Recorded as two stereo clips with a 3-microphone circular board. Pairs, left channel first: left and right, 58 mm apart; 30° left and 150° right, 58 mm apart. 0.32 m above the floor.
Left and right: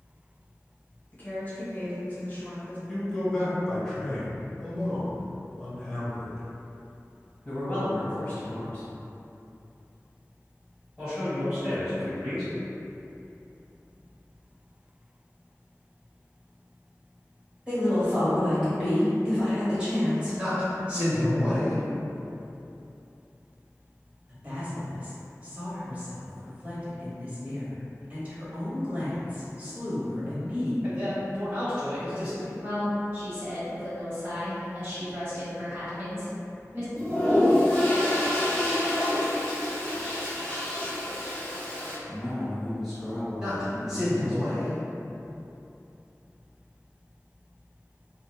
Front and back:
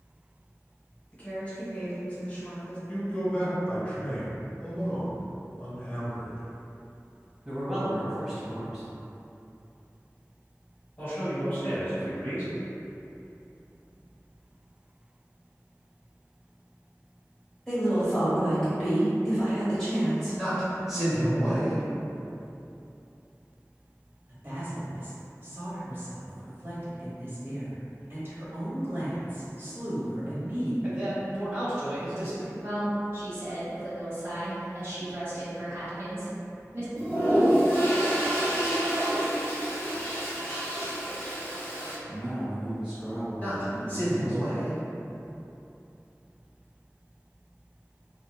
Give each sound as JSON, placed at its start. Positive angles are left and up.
{"t": 1.1, "sound": "a woman speaking", "azimuth_deg": 75, "distance_m": 1.1}
{"t": 2.9, "sound": "a man speaking", "azimuth_deg": 20, "distance_m": 0.9}
{"t": 7.5, "sound": "a man speaking", "azimuth_deg": 140, "distance_m": 1.7}
{"t": 11.0, "sound": "a man speaking", "azimuth_deg": -20, "distance_m": 1.9}
{"t": 17.7, "sound": "a woman speaking", "azimuth_deg": -45, "distance_m": 1.3}
{"t": 20.4, "sound": "a man speaking", "azimuth_deg": -70, "distance_m": 0.9}
{"t": 24.3, "sound": "a woman speaking", "azimuth_deg": -135, "distance_m": 1.0}
{"t": 30.8, "sound": "a man speaking", "azimuth_deg": -95, "distance_m": 0.9}
{"t": 32.6, "sound": "a woman speaking", "azimuth_deg": -120, "distance_m": 1.4}
{"t": 37.0, "sound": "a toilet flushing", "azimuth_deg": 15, "distance_m": 1.5}
{"t": 42.1, "sound": "a man speaking", "azimuth_deg": -160, "distance_m": 1.3}
{"t": 43.4, "sound": "a man speaking", "azimuth_deg": -15, "distance_m": 1.1}